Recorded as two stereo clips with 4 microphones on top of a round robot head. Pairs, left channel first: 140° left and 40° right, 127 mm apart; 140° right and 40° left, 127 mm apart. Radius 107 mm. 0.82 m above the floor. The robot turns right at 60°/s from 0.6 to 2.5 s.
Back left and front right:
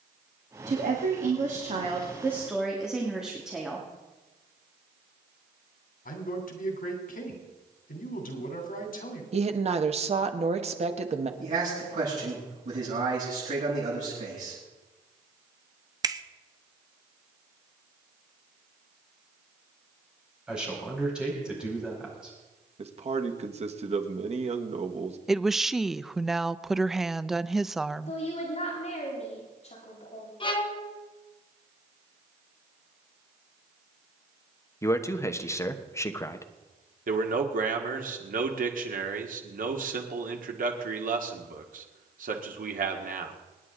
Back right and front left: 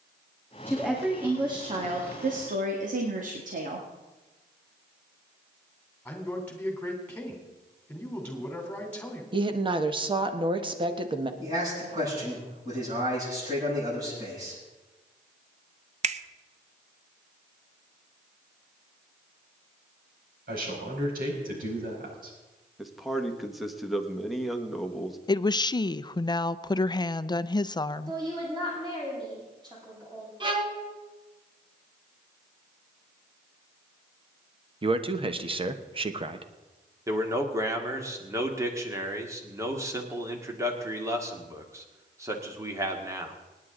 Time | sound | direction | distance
0.7 | a woman speaking | 65° right | 1.9 m
6.0 | a man speaking | 140° left | 3.5 m
9.3 | a woman speaking | 10° right | 1.3 m
11.4 | a man speaking | 20° right | 8.5 m
16.0 | a finger snap | 20° left | 0.7 m
20.5 | a man speaking | 45° left | 5 m
22.8 | a man speaking | 50° right | 1.5 m
25.3 | a woman speaking | 125° right | 0.5 m
28.1 | a woman speaking | 100° left | 8.5 m
30.4 | a violin | 90° left | 1.9 m
34.8 | a man speaking | 75° left | 1.1 m
37.1 | a man speaking | 30° right | 1.9 m